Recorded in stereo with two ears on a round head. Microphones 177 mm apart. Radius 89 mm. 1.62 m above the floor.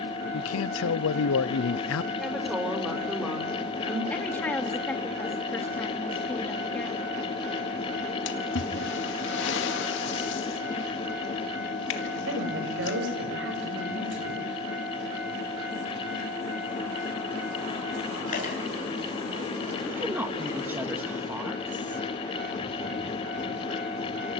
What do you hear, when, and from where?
0.3 s a man speaking: 80° left, 0.6 m
2.2 s a woman speaking: centre (ahead or behind), 6.5 m
4.1 s a woman speaking: 10° left (ahead or behind), 3 m
8.3 s a splash: 60° left (ahead or behind), 2 m
12.2 s a woman speaking: 65° right (ahead or behind), 7.5 m
18.3 s a dropped coin: 40° left (ahead or behind), 6 m
19.8 s a woman speaking: 10° right (ahead or behind), 2.5 m